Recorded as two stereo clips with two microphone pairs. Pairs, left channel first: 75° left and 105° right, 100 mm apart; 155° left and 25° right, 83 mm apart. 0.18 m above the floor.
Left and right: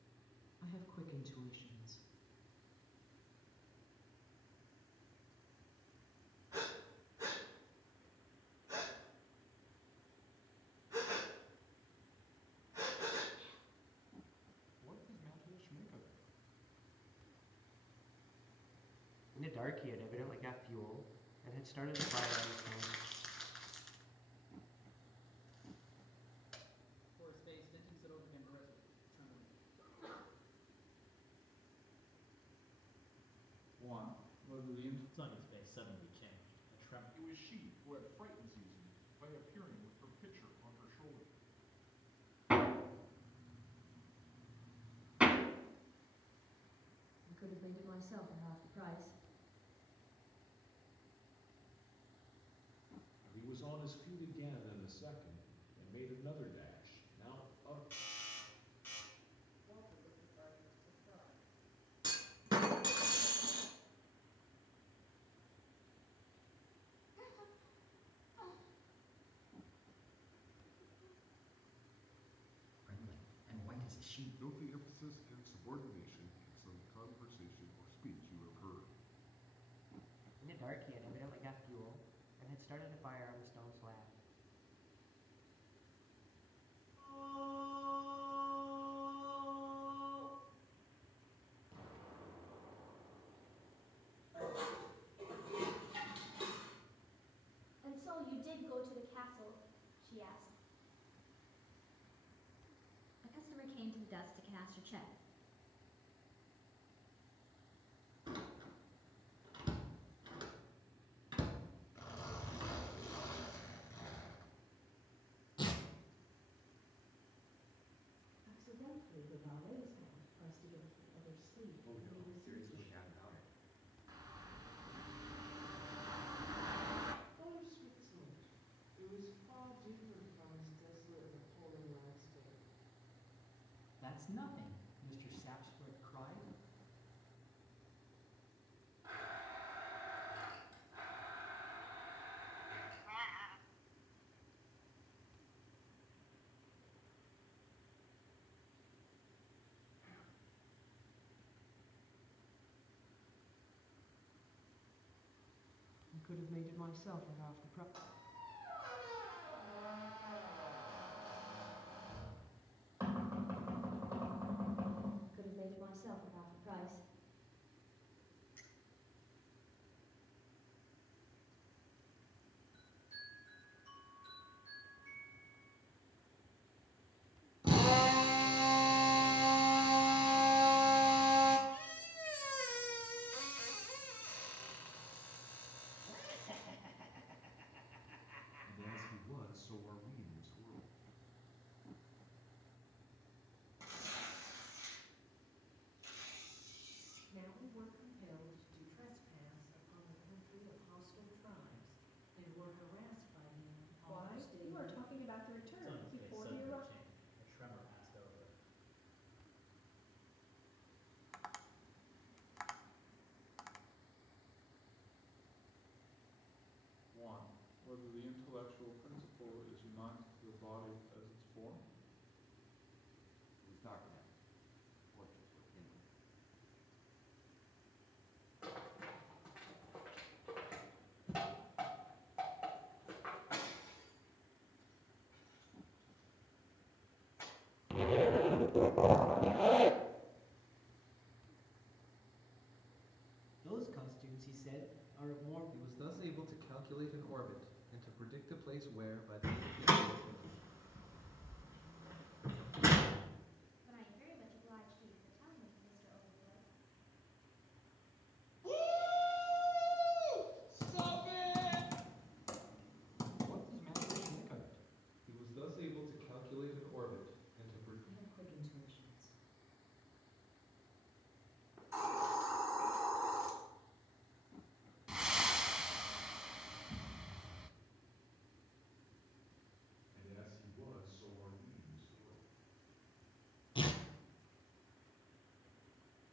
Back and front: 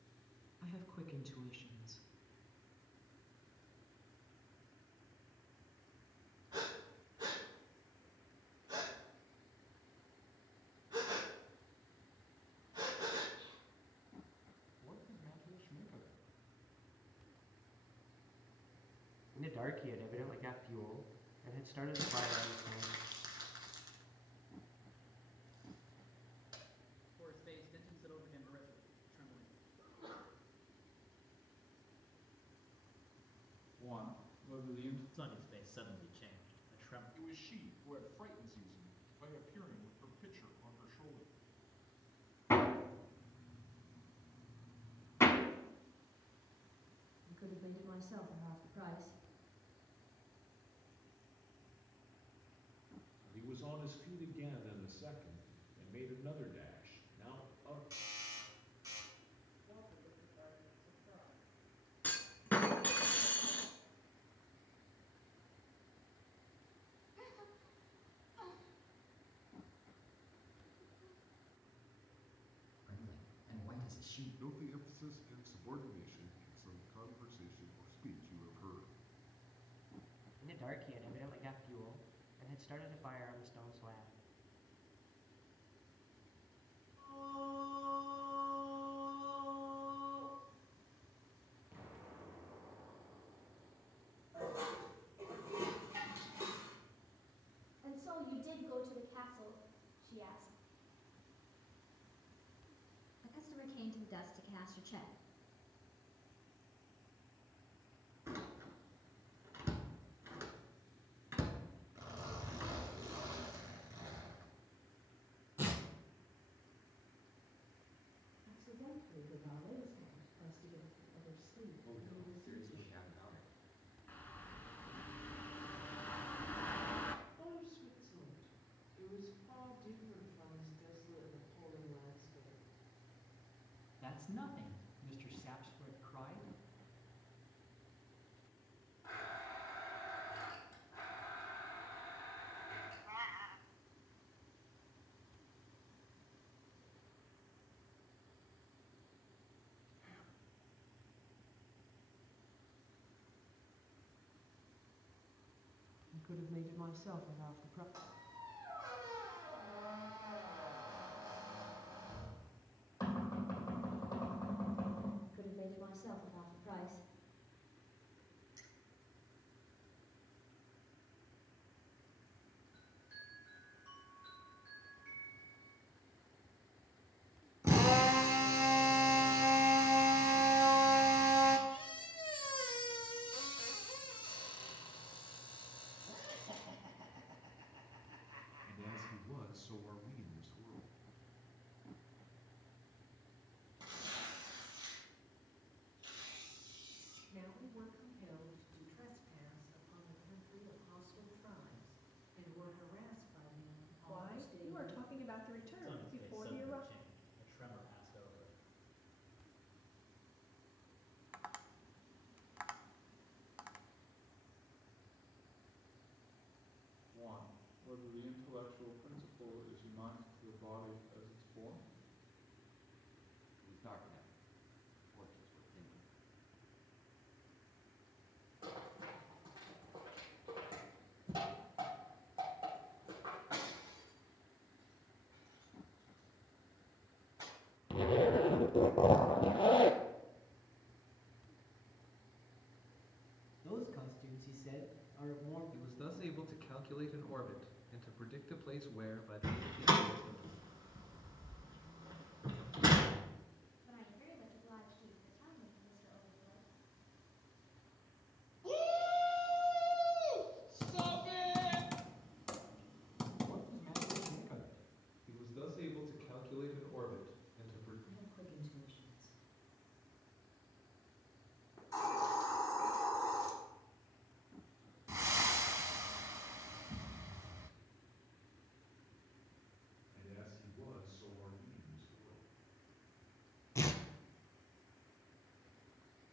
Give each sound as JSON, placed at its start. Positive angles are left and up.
{"t": 0.6, "sound": "a woman speaking", "azimuth_deg": 70, "distance_m": 1.9}
{"t": 6.5, "sound": "breathing", "azimuth_deg": -55, "distance_m": 4.5}
{"t": 13.4, "sound": "whispering", "azimuth_deg": -30, "distance_m": 3.0}
{"t": 14.8, "sound": "a man speaking", "azimuth_deg": 150, "distance_m": 1.4}
{"t": 19.4, "sound": "a man speaking", "azimuth_deg": -5, "distance_m": 1.1}
{"t": 21.9, "sound": "crumpling", "azimuth_deg": -5, "distance_m": 1.7}
{"t": 27.2, "sound": "a man speaking", "azimuth_deg": 85, "distance_m": 2.5}
{"t": 29.8, "sound": "a sneeze", "azimuth_deg": -25, "distance_m": 5.0}
{"t": 33.8, "sound": "a man speaking", "azimuth_deg": -125, "distance_m": 4.0}
{"t": 35.1, "sound": "a man speaking", "azimuth_deg": 80, "distance_m": 1.9}
{"t": 37.1, "sound": "a man speaking", "azimuth_deg": -125, "distance_m": 1.5}
{"t": 42.5, "sound": "hammering", "azimuth_deg": -175, "distance_m": 1.0}
{"t": 47.3, "sound": "a woman speaking", "azimuth_deg": -55, "distance_m": 2.5}
{"t": 53.3, "sound": "a man speaking", "azimuth_deg": 40, "distance_m": 2.5}
{"t": 57.9, "sound": "a doorbell", "azimuth_deg": 10, "distance_m": 2.5}
{"t": 59.6, "sound": "a woman speaking", "azimuth_deg": -55, "distance_m": 4.0}
{"t": 62.0, "sound": "a clunk", "azimuth_deg": -135, "distance_m": 0.9}
{"t": 67.2, "sound": "a gasp", "azimuth_deg": 70, "distance_m": 1.7}
{"t": 72.9, "sound": "a man speaking", "azimuth_deg": 175, "distance_m": 3.0}
{"t": 74.4, "sound": "a man speaking", "azimuth_deg": 20, "distance_m": 1.2}
{"t": 80.4, "sound": "a man speaking", "azimuth_deg": -90, "distance_m": 1.0}
{"t": 87.0, "sound": "singing", "azimuth_deg": -25, "distance_m": 5.5}
{"t": 91.7, "sound": "an explosion", "azimuth_deg": -85, "distance_m": 2.5}
{"t": 94.3, "sound": "dishes clattering", "azimuth_deg": -80, "distance_m": 3.0}
{"t": 97.8, "sound": "a woman speaking", "azimuth_deg": -65, "distance_m": 5.0}
{"t": 103.2, "sound": "a woman speaking", "azimuth_deg": -170, "distance_m": 1.9}
{"t": 108.3, "sound": "a door slam", "azimuth_deg": -75, "distance_m": 1.5}
{"t": 112.0, "sound": "a zipper", "azimuth_deg": 20, "distance_m": 3.0}
{"t": 115.6, "sound": "tearing paper", "azimuth_deg": 40, "distance_m": 1.6}
{"t": 118.4, "sound": "a woman speaking", "azimuth_deg": -75, "distance_m": 3.5}
{"t": 121.8, "sound": "a man speaking", "azimuth_deg": 125, "distance_m": 1.9}
{"t": 124.1, "sound": "a bird", "azimuth_deg": -140, "distance_m": 0.9}
{"t": 127.2, "sound": "a woman speaking", "azimuth_deg": -135, "distance_m": 4.5}
{"t": 134.0, "sound": "a man speaking", "azimuth_deg": 85, "distance_m": 2.0}
{"t": 139.0, "sound": "a blender", "azimuth_deg": -150, "distance_m": 4.5}
{"t": 143.1, "sound": "a cat meowing", "azimuth_deg": -30, "distance_m": 0.6}
{"t": 150.0, "sound": "whispering", "azimuth_deg": 90, "distance_m": 1.5}
{"t": 156.1, "sound": "a woman speaking", "azimuth_deg": 5, "distance_m": 1.2}
{"t": 157.9, "sound": "a squeak", "azimuth_deg": -75, "distance_m": 3.0}
{"t": 163.0, "sound": "knocking", "azimuth_deg": -160, "distance_m": 3.5}
{"t": 165.2, "sound": "a woman speaking", "azimuth_deg": -155, "distance_m": 3.5}
{"t": 168.6, "sound": "a finger snap", "azimuth_deg": 5, "distance_m": 4.0}
{"t": 172.7, "sound": "a chime", "azimuth_deg": -95, "distance_m": 3.5}
{"t": 177.6, "sound": "a drill", "azimuth_deg": -75, "distance_m": 1.5}
{"t": 181.7, "sound": "a squeak", "azimuth_deg": 150, "distance_m": 1.2}
{"t": 186.1, "sound": "laughter", "azimuth_deg": -30, "distance_m": 4.0}
{"t": 188.7, "sound": "a man speaking", "azimuth_deg": 65, "distance_m": 1.2}
{"t": 193.8, "sound": "tearing paper", "azimuth_deg": -50, "distance_m": 3.0}
{"t": 197.3, "sound": "a woman speaking", "azimuth_deg": -85, "distance_m": 4.0}
{"t": 204.1, "sound": "a woman speaking", "azimuth_deg": 95, "distance_m": 2.5}
{"t": 205.8, "sound": "a man speaking", "azimuth_deg": -150, "distance_m": 5.0}
{"t": 211.3, "sound": "tapping", "azimuth_deg": 0, "distance_m": 0.5}
{"t": 217.1, "sound": "a man speaking", "azimuth_deg": -10, "distance_m": 4.0}
{"t": 223.6, "sound": "a man speaking", "azimuth_deg": 110, "distance_m": 1.2}
{"t": 228.6, "sound": "a rattle", "azimuth_deg": -25, "distance_m": 4.5}
{"t": 233.5, "sound": "breaking glass", "azimuth_deg": 15, "distance_m": 3.5}
{"t": 237.9, "sound": "a zipper", "azimuth_deg": 160, "distance_m": 0.8}
{"t": 243.6, "sound": "a man speaking", "azimuth_deg": 155, "distance_m": 1.6}
{"t": 245.7, "sound": "a man speaking", "azimuth_deg": -130, "distance_m": 1.6}
{"t": 249.4, "sound": "a door slam", "azimuth_deg": -50, "distance_m": 1.8}
{"t": 253.8, "sound": "a woman speaking", "azimuth_deg": -155, "distance_m": 1.9}
{"t": 258.6, "sound": "a shout", "azimuth_deg": 95, "distance_m": 1.4}
{"t": 260.8, "sound": "typing on a keyboard", "azimuth_deg": 80, "distance_m": 1.0}
{"t": 263.4, "sound": "a man speaking", "azimuth_deg": 145, "distance_m": 1.9}
{"t": 265.3, "sound": "a man speaking", "azimuth_deg": -115, "distance_m": 4.0}
{"t": 268.1, "sound": "a woman speaking", "azimuth_deg": -130, "distance_m": 3.0}
{"t": 271.8, "sound": "a hiss", "azimuth_deg": -160, "distance_m": 3.0}
{"t": 275.1, "sound": "breathing", "azimuth_deg": -25, "distance_m": 0.6}
{"t": 280.1, "sound": "a man speaking", "azimuth_deg": -130, "distance_m": 5.0}
{"t": 283.8, "sound": "tearing paper", "azimuth_deg": 100, "distance_m": 0.9}